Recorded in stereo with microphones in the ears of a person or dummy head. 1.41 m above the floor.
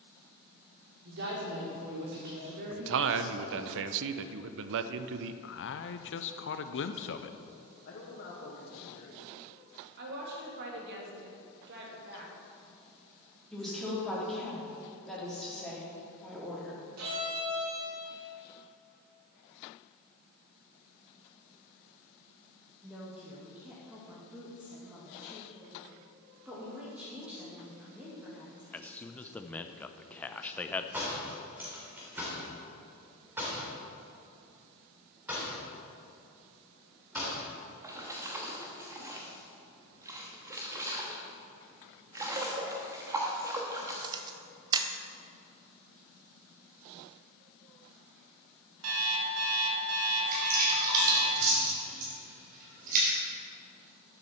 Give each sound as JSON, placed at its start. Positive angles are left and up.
{"t": 1.1, "sound": "a man speaking", "side_deg": -60, "distance_m": 3.0}
{"t": 2.7, "sound": "a man speaking", "side_deg": -70, "distance_m": 0.7}
{"t": 5.4, "sound": "a man speaking", "side_deg": 60, "distance_m": 0.8}
{"t": 7.8, "sound": "a man speaking", "side_deg": 55, "distance_m": 2.5}
{"t": 10.0, "sound": "a woman speaking", "side_deg": -60, "distance_m": 2.5}
{"t": 13.5, "sound": "a woman speaking", "side_deg": 0, "distance_m": 3.5}
{"t": 17.0, "sound": "a violin", "side_deg": -85, "distance_m": 3.0}
{"t": 22.8, "sound": "a woman speaking", "side_deg": -5, "distance_m": 2.0}
{"t": 28.7, "sound": "a man speaking", "side_deg": 15, "distance_m": 0.5}
{"t": 30.9, "sound": "a door slam", "side_deg": -5, "distance_m": 3.5}
{"t": 37.8, "sound": "a splash", "side_deg": -10, "distance_m": 1.0}
{"t": 44.0, "sound": "a camera shutter", "side_deg": -20, "distance_m": 0.6}
{"t": 48.8, "sound": "an alarm clock", "side_deg": -75, "distance_m": 2.0}
{"t": 50.3, "sound": "dripping", "side_deg": -50, "distance_m": 4.0}